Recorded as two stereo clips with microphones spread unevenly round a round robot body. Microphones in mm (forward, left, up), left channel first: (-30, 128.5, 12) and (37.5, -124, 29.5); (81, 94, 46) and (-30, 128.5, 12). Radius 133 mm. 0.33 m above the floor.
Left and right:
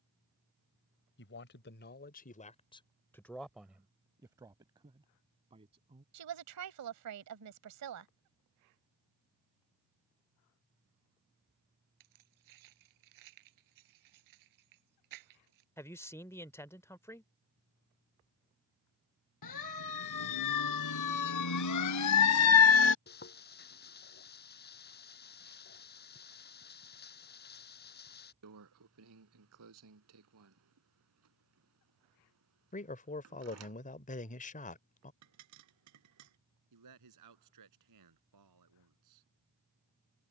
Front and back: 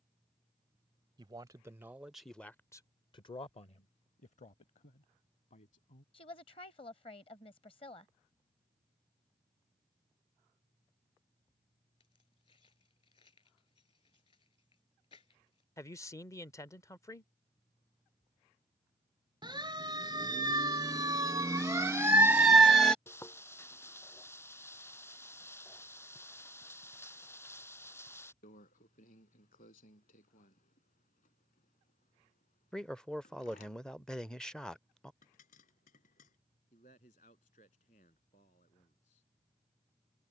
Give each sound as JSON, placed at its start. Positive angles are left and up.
{"t": 1.2, "sound": "a man speaking", "azimuth_deg": 135}
{"t": 6.1, "sound": "a woman speaking", "azimuth_deg": -80}
{"t": 12.0, "sound": "keys jangling", "azimuth_deg": -85}
{"t": 15.8, "sound": "a man speaking", "azimuth_deg": 50}
{"t": 19.4, "sound": "a siren", "azimuth_deg": 110}
{"t": 23.1, "sound": "frying", "azimuth_deg": 50}
{"t": 28.4, "sound": "a microwave", "azimuth_deg": -45}
{"t": 32.7, "sound": "a man speaking", "azimuth_deg": 90}
{"t": 35.2, "sound": "a pop", "azimuth_deg": -50}
{"t": 36.7, "sound": "a man speaking", "azimuth_deg": -65}